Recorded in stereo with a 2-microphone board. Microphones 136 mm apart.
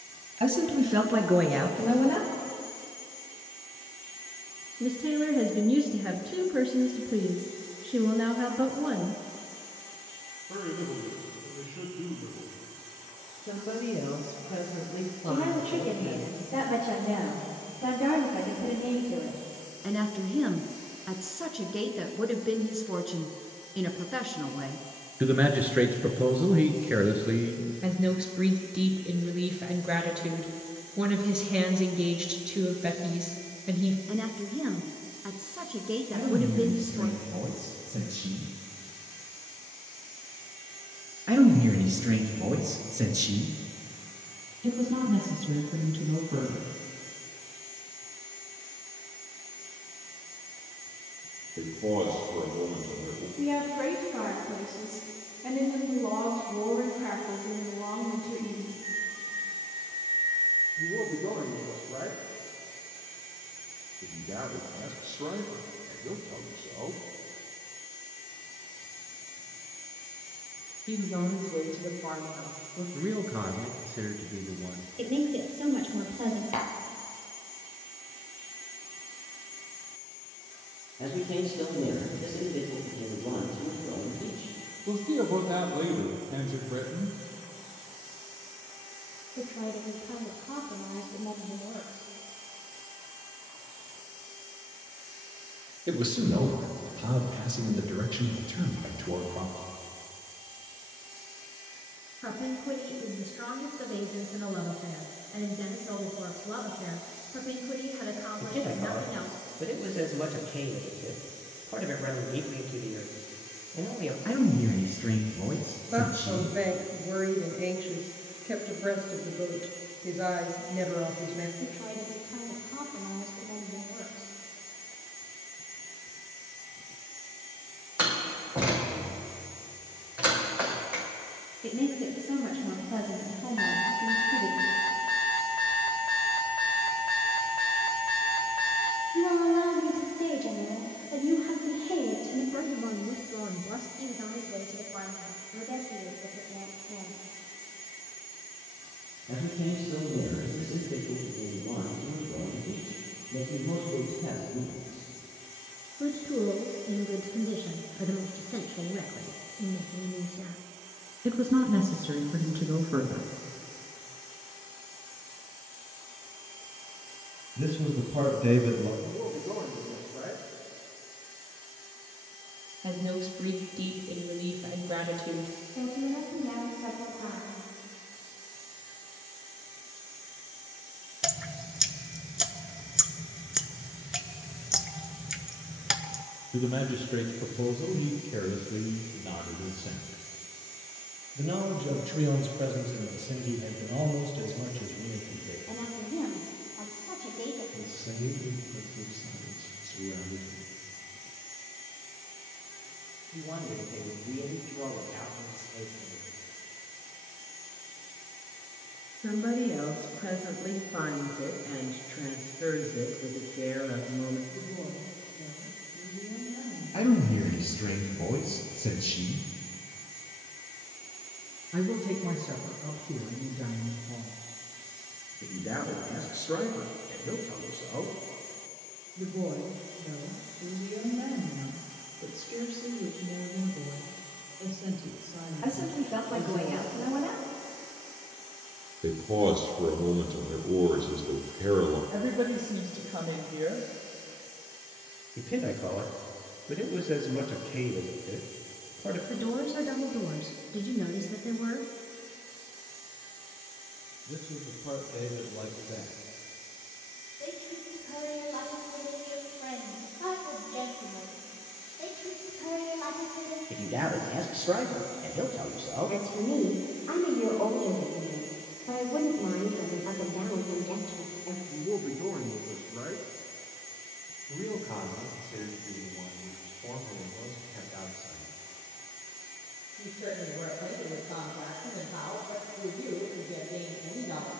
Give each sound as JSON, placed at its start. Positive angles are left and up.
{"t": 0.4, "sound": "a woman speaking", "side_deg": -45, "distance_m": 2.0}
{"t": 4.8, "sound": "a woman speaking", "side_deg": -5, "distance_m": 1.3}
{"t": 10.5, "sound": "a man speaking", "side_deg": 70, "distance_m": 4.5}
{"t": 13.5, "sound": "a woman speaking", "side_deg": 55, "distance_m": 2.0}
{"t": 15.2, "sound": "a woman speaking", "side_deg": 80, "distance_m": 6.5}
{"t": 19.8, "sound": "a woman speaking", "side_deg": 0, "distance_m": 1.1}
{"t": 25.2, "sound": "a man speaking", "side_deg": -10, "distance_m": 1.3}
{"t": 27.8, "sound": "a woman speaking", "side_deg": -5, "distance_m": 2.0}
{"t": 34.1, "sound": "a woman speaking", "side_deg": -10, "distance_m": 1.1}
{"t": 36.1, "sound": "a man speaking", "side_deg": -50, "distance_m": 4.0}
{"t": 41.3, "sound": "a man speaking", "side_deg": -25, "distance_m": 1.9}
{"t": 44.6, "sound": "a woman speaking", "side_deg": -55, "distance_m": 3.0}
{"t": 51.6, "sound": "a man speaking", "side_deg": -30, "distance_m": 3.0}
{"t": 53.4, "sound": "a woman speaking", "side_deg": 5, "distance_m": 5.5}
{"t": 58.8, "sound": "a flute", "side_deg": 35, "distance_m": 2.5}
{"t": 60.8, "sound": "a man speaking", "side_deg": 35, "distance_m": 3.5}
{"t": 64.0, "sound": "a man speaking", "side_deg": -25, "distance_m": 3.0}
{"t": 70.9, "sound": "a woman speaking", "side_deg": 35, "distance_m": 2.0}
{"t": 72.9, "sound": "a man speaking", "side_deg": -15, "distance_m": 1.1}
{"t": 75.0, "sound": "a woman speaking", "side_deg": -50, "distance_m": 2.5}
{"t": 76.5, "sound": "tapping", "side_deg": 60, "distance_m": 1.4}
{"t": 81.0, "sound": "a man speaking", "side_deg": 40, "distance_m": 6.0}
{"t": 84.9, "sound": "a man speaking", "side_deg": -30, "distance_m": 3.0}
{"t": 89.3, "sound": "a woman speaking", "side_deg": 60, "distance_m": 5.0}
{"t": 95.9, "sound": "a man speaking", "side_deg": -35, "distance_m": 2.5}
{"t": 102.2, "sound": "a woman speaking", "side_deg": 15, "distance_m": 1.7}
{"t": 108.4, "sound": "a man speaking", "side_deg": 5, "distance_m": 3.0}
{"t": 114.2, "sound": "a man speaking", "side_deg": 15, "distance_m": 1.4}
{"t": 115.9, "sound": "a woman speaking", "side_deg": -10, "distance_m": 1.8}
{"t": 121.6, "sound": "a woman speaking", "side_deg": 5, "distance_m": 4.5}
{"t": 128.0, "sound": "a door slam", "side_deg": -10, "distance_m": 3.5}
{"t": 131.6, "sound": "a woman speaking", "side_deg": 10, "distance_m": 6.0}
{"t": 133.6, "sound": "an alarm clock", "side_deg": 30, "distance_m": 3.5}
{"t": 139.1, "sound": "a woman speaking", "side_deg": 65, "distance_m": 4.5}
{"t": 142.5, "sound": "a woman speaking", "side_deg": 25, "distance_m": 1.2}
{"t": 144.0, "sound": "a woman speaking", "side_deg": 5, "distance_m": 4.0}
{"t": 149.3, "sound": "a man speaking", "side_deg": 70, "distance_m": 4.0}
{"t": 156.0, "sound": "a woman speaking", "side_deg": 15, "distance_m": 1.2}
{"t": 161.2, "sound": "a woman speaking", "side_deg": -20, "distance_m": 1.2}
{"t": 167.6, "sound": "a man speaking", "side_deg": -55, "distance_m": 2.0}
{"t": 169.0, "sound": "a man speaking", "side_deg": 20, "distance_m": 5.0}
{"t": 172.8, "sound": "a woman speaking", "side_deg": -35, "distance_m": 2.0}
{"t": 175.8, "sound": "a woman speaking", "side_deg": 25, "distance_m": 5.5}
{"t": 181.2, "sound": "dripping", "side_deg": -5, "distance_m": 0.6}
{"t": 186.5, "sound": "a man speaking", "side_deg": 40, "distance_m": 1.9}
{"t": 191.3, "sound": "a man speaking", "side_deg": -50, "distance_m": 3.0}
{"t": 195.7, "sound": "a woman speaking", "side_deg": 50, "distance_m": 5.5}
{"t": 197.7, "sound": "a man speaking", "side_deg": 55, "distance_m": 3.0}
{"t": 203.3, "sound": "a man speaking", "side_deg": 20, "distance_m": 5.0}
{"t": 209.2, "sound": "a woman speaking", "side_deg": 15, "distance_m": 1.7}
{"t": 214.5, "sound": "a woman speaking", "side_deg": 60, "distance_m": 6.5}
{"t": 216.9, "sound": "a man speaking", "side_deg": 45, "distance_m": 1.9}
{"t": 221.7, "sound": "a man speaking", "side_deg": -5, "distance_m": 1.7}
{"t": 225.4, "sound": "a man speaking", "side_deg": 25, "distance_m": 2.0}
{"t": 229.2, "sound": "a woman speaking", "side_deg": -45, "distance_m": 2.5}
{"t": 235.6, "sound": "a woman speaking", "side_deg": 15, "distance_m": 5.5}
{"t": 239.0, "sound": "a man speaking", "side_deg": -35, "distance_m": 1.3}
{"t": 242.1, "sound": "a woman speaking", "side_deg": -30, "distance_m": 2.0}
{"t": 245.4, "sound": "a man speaking", "side_deg": 5, "distance_m": 2.5}
{"t": 249.3, "sound": "a woman speaking", "side_deg": 20, "distance_m": 1.6}
{"t": 254.3, "sound": "a man speaking", "side_deg": 55, "distance_m": 2.5}
{"t": 257.4, "sound": "a woman speaking", "side_deg": 40, "distance_m": 5.0}
{"t": 262.0, "sound": "a woman speaking", "side_deg": 20, "distance_m": 4.0}
{"t": 263.7, "sound": "a man speaking", "side_deg": -10, "distance_m": 2.5}
{"t": 266.1, "sound": "a woman speaking", "side_deg": 50, "distance_m": 5.0}
{"t": 271.7, "sound": "a man speaking", "side_deg": 15, "distance_m": 1.7}
{"t": 274.5, "sound": "a man speaking", "side_deg": 40, "distance_m": 4.5}
{"t": 280.0, "sound": "a woman speaking", "side_deg": 55, "distance_m": 4.0}